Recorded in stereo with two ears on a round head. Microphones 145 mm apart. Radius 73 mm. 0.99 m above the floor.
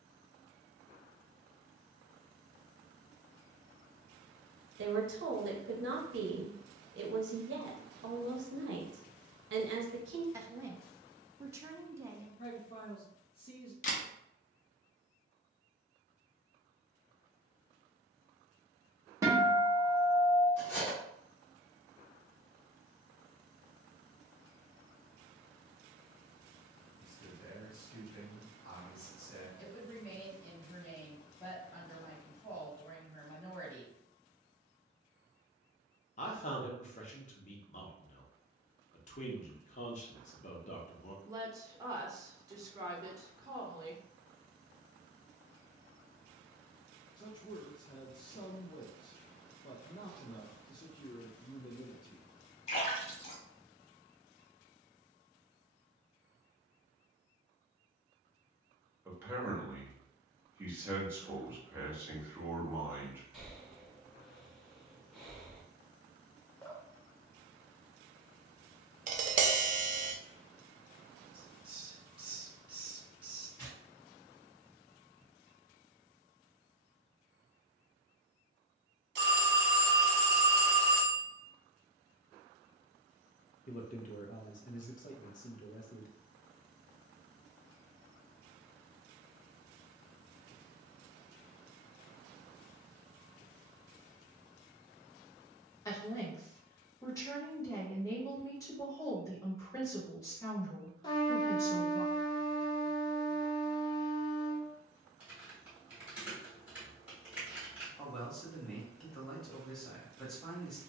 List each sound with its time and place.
4.8 s a woman speaking: 75° right (ahead or behind), 0.7 m
10.3 s a woman speaking: 15° right (ahead or behind), 0.5 m
12.4 s a man speaking: 35° left (ahead or behind), 1.0 m
13.8 s a camera shutter: 50° left (ahead or behind), 0.6 m
19.2 s a guitar: 20° right (ahead or behind), 1.0 m
20.6 s cutlery clinking: 15° left (ahead or behind), 1.3 m
27.0 s a man speaking: 60° left (ahead or behind), 1.5 m
29.6 s a woman speaking: 15° left (ahead or behind), 1.7 m
36.2 s a man speaking: 45° left (ahead or behind), 0.7 m
41.2 s a woman speaking: 20° right (ahead or behind), 0.8 m
47.2 s a man speaking: 30° left (ahead or behind), 0.5 m
52.7 s a splash: 40° left (ahead or behind), 1.0 m
59.0 s a man speaking: 15° right (ahead or behind), 1.4 m
63.3 s breathing: centre (ahead or behind), 1.9 m
66.6 s dripping: 10° left (ahead or behind), 0.7 m
69.1 s tapping: 50° right (ahead or behind), 0.5 m
71.3 s a hiss: 30° right (ahead or behind), 1.5 m
73.6 s tearing paper: 15° left (ahead or behind), 1.5 m
79.2 s a phone ringing: 75° right (ahead or behind), 1.2 m
83.7 s a man speaking: 50° left (ahead or behind), 0.7 m
95.8 s a woman speaking: 20° left (ahead or behind), 1.4 m
101.0 s a trumpet: 25° left (ahead or behind), 0.7 m
105.2 s typing on a keyboard: 10° right (ahead or behind), 1.4 m
108.0 s a man speaking: 5° left (ahead or behind), 1.4 m